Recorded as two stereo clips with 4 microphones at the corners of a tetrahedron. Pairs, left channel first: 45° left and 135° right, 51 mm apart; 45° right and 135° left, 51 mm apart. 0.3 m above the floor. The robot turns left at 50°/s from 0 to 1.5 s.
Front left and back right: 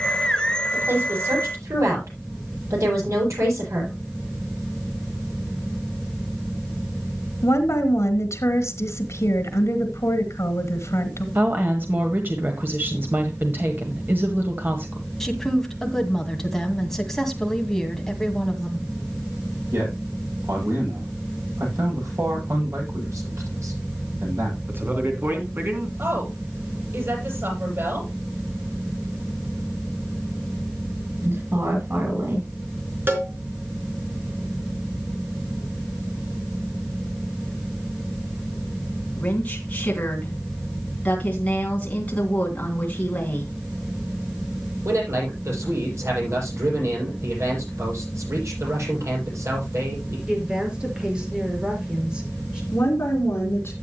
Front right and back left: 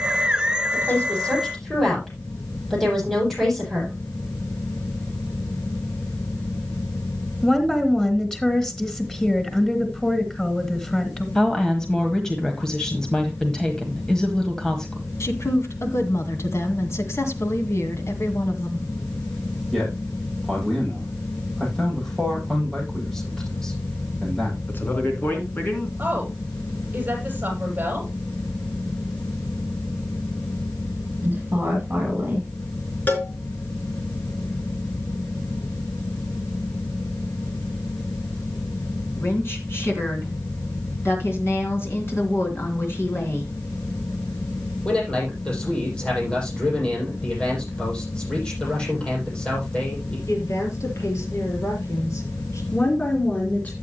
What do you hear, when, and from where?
0.7 s a woman speaking: 95° right, 10 m; by 4.0 s 130° right, 10 m
7.4 s a woman speaking: 30° left, 2.5 m
11.3 s a woman speaking: 120° right, 1.7 m
15.2 s a woman speaking: 35° right, 2 m
19.7 s a man speaking: 130° right, 9.5 m
24.7 s a man speaking: 90° right, 3 m
26.0 s a woman speaking: 165° right, 7 m
31.2 s a woman speaking: 170° right, 7 m
33.1 s a cowbell: 95° right, 4 m
39.2 s a woman speaking: 15° right, 3 m
44.9 s a man speaking: 115° right, 9 m
50.3 s a woman speaking: 60° right, 5.5 m
52.7 s a woman speaking: 10° left, 4 m